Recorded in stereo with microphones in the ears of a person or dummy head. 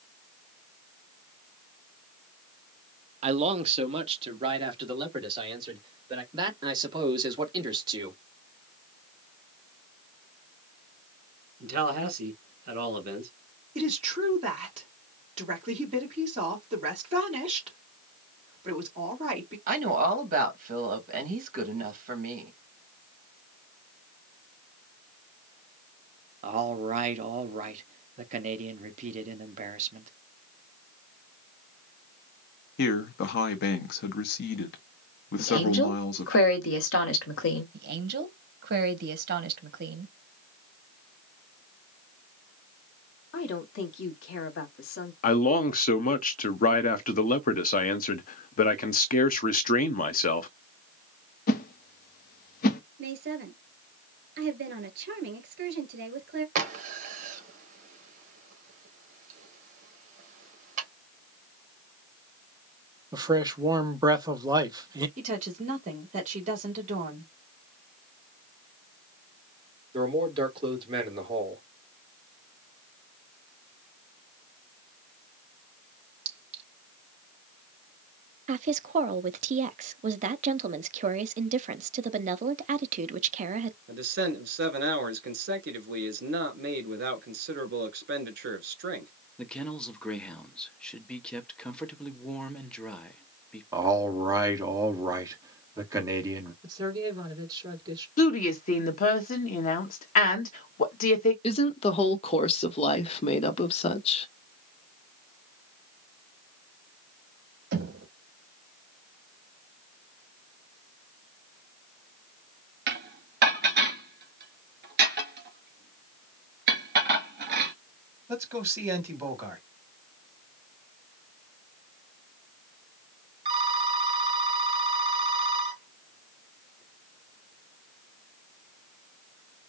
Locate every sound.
3.2 s a man speaking: 40° right (ahead or behind), 0.5 m; by 6.2 s 30° right (ahead or behind), 2.5 m
6.3 s a man speaking: 25° right (ahead or behind), 1.7 m
11.6 s a man speaking: 55° right (ahead or behind), 2.5 m
13.8 s a woman speaking: 35° right (ahead or behind), 2.5 m
19.7 s a woman speaking: 50° right (ahead or behind), 2.5 m
26.4 s a man speaking: 45° right (ahead or behind), 0.8 m
32.8 s a man speaking: 60° left (ahead or behind), 0.8 m
35.4 s a woman speaking: 80° left, 1.7 m
37.7 s a woman speaking: 60° right (ahead or behind), 1.4 m
43.3 s a woman speaking: 70° left (ahead or behind), 1.6 m
45.2 s a man speaking: 45° left (ahead or behind), 0.6 m
51.5 s a whoosh: 55° left (ahead or behind), 1.0 m
53.0 s a woman speaking: 65° right (ahead or behind), 2.5 m
56.5 s a crack: 50° right (ahead or behind), 2.0 m
63.1 s a man speaking: 25° right (ahead or behind), 1.0 m
65.2 s a woman speaking: 45° right (ahead or behind), 2.0 m
69.9 s a man speaking: 30° right (ahead or behind), 2.5 m
76.2 s a clink: 35° right (ahead or behind), 3 m
78.5 s a woman speaking: 45° right (ahead or behind), 0.7 m
83.9 s a man speaking: 65° right (ahead or behind), 2.0 m
89.4 s a man speaking: 5° left (ahead or behind), 1.4 m
93.7 s a man speaking: 20° right (ahead or behind), 1.7 m
96.6 s a woman speaking: 25° right (ahead or behind), 3.5 m
98.2 s a woman speaking: 45° left (ahead or behind), 0.9 m
101.4 s a woman speaking: 35° left (ahead or behind), 1.1 m
107.7 s knocking: 60° right (ahead or behind), 1.6 m
112.9 s dishes clattering: 60° right (ahead or behind), 1.8 m
118.3 s a man speaking: 15° right (ahead or behind), 2.5 m
123.5 s a phone ringing: 30° right (ahead or behind), 2.5 m